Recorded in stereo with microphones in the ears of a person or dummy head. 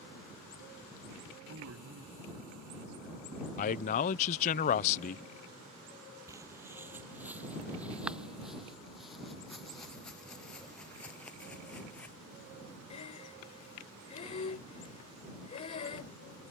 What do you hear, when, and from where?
1.5 s a man speaking: 75° right (ahead or behind)
3.6 s a man speaking: 40° left (ahead or behind)
6.3 s footsteps: 20° right (ahead or behind); by 12.2 s 5° left (ahead or behind)
12.9 s breathing: 40° left (ahead or behind)